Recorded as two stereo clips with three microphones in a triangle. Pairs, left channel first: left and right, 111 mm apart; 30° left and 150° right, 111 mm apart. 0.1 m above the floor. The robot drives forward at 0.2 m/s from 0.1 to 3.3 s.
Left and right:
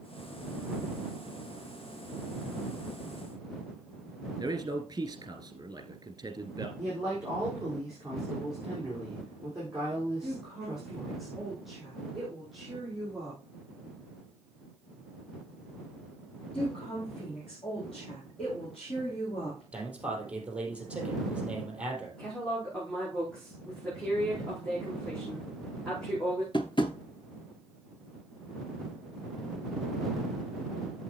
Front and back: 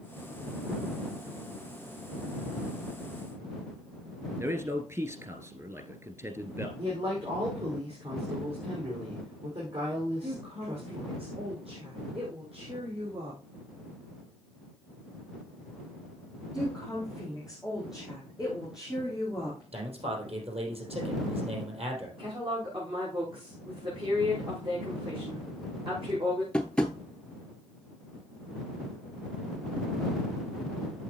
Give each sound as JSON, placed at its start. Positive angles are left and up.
{"t": 4.4, "sound": "a man speaking", "azimuth_deg": -110, "distance_m": 1.6}
{"t": 6.8, "sound": "a man speaking", "azimuth_deg": -175, "distance_m": 5.0}
{"t": 10.2, "sound": "a woman speaking", "azimuth_deg": 180, "distance_m": 5.0}
{"t": 16.5, "sound": "a woman speaking", "azimuth_deg": 125, "distance_m": 4.5}
{"t": 19.7, "sound": "a man speaking", "azimuth_deg": -170, "distance_m": 3.5}
{"t": 22.2, "sound": "a woman speaking", "azimuth_deg": 175, "distance_m": 5.5}
{"t": 26.5, "sound": "tapping", "azimuth_deg": 105, "distance_m": 0.8}